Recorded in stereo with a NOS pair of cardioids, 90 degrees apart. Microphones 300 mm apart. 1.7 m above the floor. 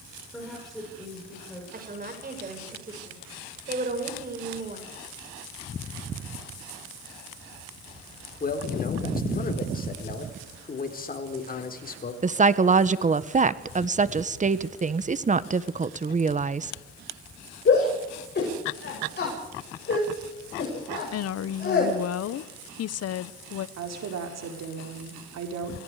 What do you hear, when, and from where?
0.3 s a woman speaking: straight ahead, 7.5 m
1.7 s a woman speaking: 30° right, 6.5 m
8.4 s a man speaking: 30° left, 4.5 m
12.2 s a woman speaking: 25° right, 1.3 m
17.6 s a shout: 35° left, 7.5 m
21.1 s a woman speaking: 60° left, 1.1 m
23.8 s a woman speaking: 65° right, 4.5 m